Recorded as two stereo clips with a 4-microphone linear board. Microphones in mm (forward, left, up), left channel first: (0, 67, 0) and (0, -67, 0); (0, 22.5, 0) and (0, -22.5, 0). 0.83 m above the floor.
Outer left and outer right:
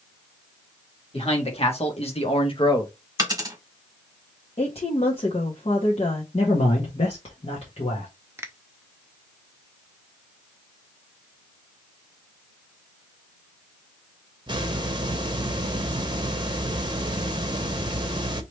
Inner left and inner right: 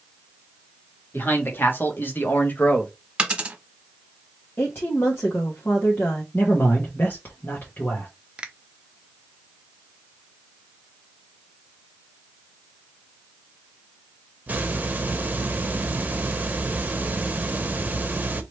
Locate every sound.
1.1 s a man speaking: 50° left (ahead or behind), 1.9 m; by 2.9 s 30° left (ahead or behind), 0.9 m
3.2 s a dropped coin: 25° right (ahead or behind), 1.0 m
4.6 s a woman speaking: 50° left (ahead or behind), 1.2 m
6.3 s a man speaking: 50° left (ahead or behind), 1.3 m
8.4 s a finger snap: 20° right (ahead or behind), 0.7 m
14.5 s a hiss: 35° right (ahead or behind), 0.8 m